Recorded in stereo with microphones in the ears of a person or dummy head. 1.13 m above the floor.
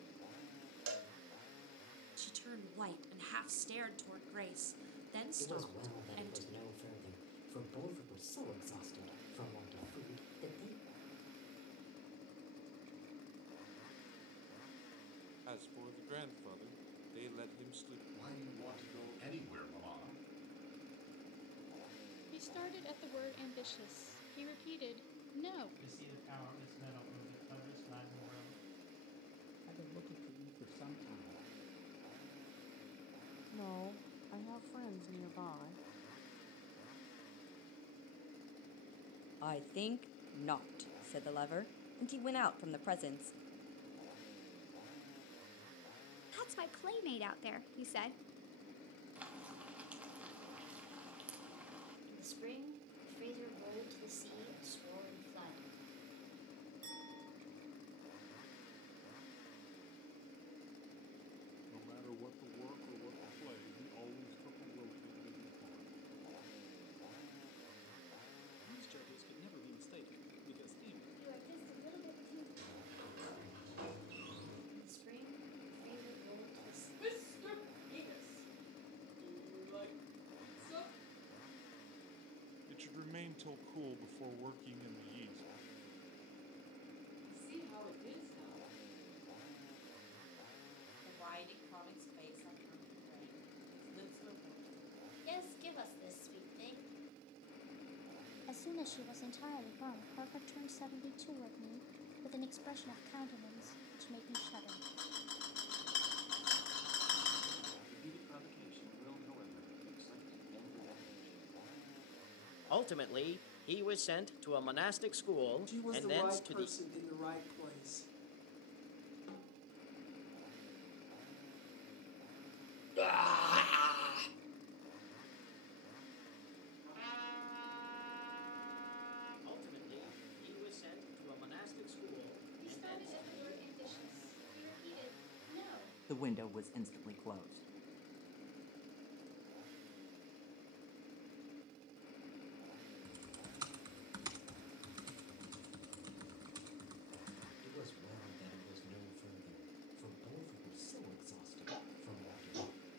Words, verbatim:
She turned white and half stared toward Grace, then stopped. It was well that and it was no further, for both were so exhausted from want of food that they... As for the grandfather, they let him sleep. Why do you want to go anywhere, Mama? He started at the word ambitious. He repeated, no. To see the power of this metal over the cleverest lad in the world. I've been looking for you for some time. No, I have friends nearby. I think not, said the lover, and he went out from the presence. That's my playmate out there, he said. In the spring, the Fraser rolled to the sea and swore in flood. No matter what the work or what the play, he always took a rotating part. These judges could never be mistaken, because Amy... You are just a little bit too... In the spring, Fraser rolled to the sea. Mister Penis! Do you like pizza? It should remain till cool before working in the yeast. See how it is now. The wide comic's face on her brain. His lips open. Yes, give us this sweet thing. As soon as she was entirely gone, Parker turned seventy-two at me with an expression of countenance which made me shudder. Repeated provocation will, however, excite and revenge. Ultimately, he was sent to a monastic school and thence right to the... She was the right person in the right place. Ultimately, he was sent to a monastic school. He started at the word ambitious. He repeated, no. The window was instantly closed. It was well that it was no further, for both were so exhausted from walking.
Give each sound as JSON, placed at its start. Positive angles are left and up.
{"t": 0.9, "sound": "a cowbell", "side_deg": -65, "distance_m": 1.2}
{"t": 2.2, "sound": "a woman speaking", "side_deg": -55, "distance_m": 0.8}
{"t": 5.4, "sound": "a man speaking", "side_deg": 35, "distance_m": 2.5}
{"t": 9.8, "sound": "tapping", "side_deg": -25, "distance_m": 0.6}
{"t": 15.5, "sound": "a man speaking", "side_deg": -40, "distance_m": 0.6}
{"t": 18.1, "sound": "a man speaking", "side_deg": 5, "distance_m": 5.5}
{"t": 22.3, "sound": "a woman speaking", "side_deg": 35, "distance_m": 0.5}
{"t": 25.8, "sound": "a man speaking", "side_deg": 15, "distance_m": 7.5}
{"t": 29.7, "sound": "a man speaking", "side_deg": 25, "distance_m": 0.7}
{"t": 33.5, "sound": "a woman speaking", "side_deg": 25, "distance_m": 0.6}
{"t": 39.4, "sound": "a woman speaking", "side_deg": 40, "distance_m": 0.5}
{"t": 46.3, "sound": "a woman speaking", "side_deg": 60, "distance_m": 0.5}
{"t": 49.1, "sound": "frying", "side_deg": -5, "distance_m": 1.0}
{"t": 52.1, "sound": "a woman speaking", "side_deg": -35, "distance_m": 2.0}
{"t": 56.8, "sound": "a clink", "side_deg": -40, "distance_m": 6.0}
{"t": 61.7, "sound": "a man speaking", "side_deg": 15, "distance_m": 0.6}
{"t": 68.6, "sound": "a man speaking", "side_deg": 35, "distance_m": 1.0}
{"t": 71.2, "sound": "a woman speaking", "side_deg": 40, "distance_m": 1.8}
{"t": 72.6, "sound": "a sliding door", "side_deg": -50, "distance_m": 5.0}
{"t": 74.7, "sound": "a woman speaking", "side_deg": -45, "distance_m": 3.0}
{"t": 77.0, "sound": "a shout", "side_deg": 5, "distance_m": 8.5}
{"t": 82.7, "sound": "a man speaking", "side_deg": -35, "distance_m": 0.5}
{"t": 87.2, "sound": "a woman speaking", "side_deg": 5, "distance_m": 4.5}
{"t": 91.0, "sound": "a woman speaking", "side_deg": 15, "distance_m": 3.5}
{"t": 95.2, "sound": "a woman speaking", "side_deg": 50, "distance_m": 3.0}
{"t": 98.5, "sound": "a woman speaking", "side_deg": 15, "distance_m": 0.7}
{"t": 104.3, "sound": "a rattle", "side_deg": 75, "distance_m": 4.0}
{"t": 107.9, "sound": "a man speaking", "side_deg": 5, "distance_m": 1.7}
{"t": 112.7, "sound": "a man speaking", "side_deg": 70, "distance_m": 0.6}
{"t": 115.7, "sound": "a woman speaking", "side_deg": 70, "distance_m": 2.0}
{"t": 119.3, "sound": "a snare drum", "side_deg": 70, "distance_m": 2.0}
{"t": 123.0, "sound": "a scream", "side_deg": 40, "distance_m": 2.0}
{"t": 126.8, "sound": "a trumpet", "side_deg": -30, "distance_m": 6.5}
{"t": 129.4, "sound": "a man speaking", "side_deg": 80, "distance_m": 4.0}
{"t": 132.6, "sound": "a woman speaking", "side_deg": -45, "distance_m": 4.5}
{"t": 136.1, "sound": "a woman speaking", "side_deg": 15, "distance_m": 0.5}
{"t": 143.1, "sound": "typing on a keyboard", "side_deg": -25, "distance_m": 0.8}
{"t": 147.6, "sound": "a man speaking", "side_deg": 40, "distance_m": 3.5}
{"t": 151.7, "sound": "tapping", "side_deg": -55, "distance_m": 5.5}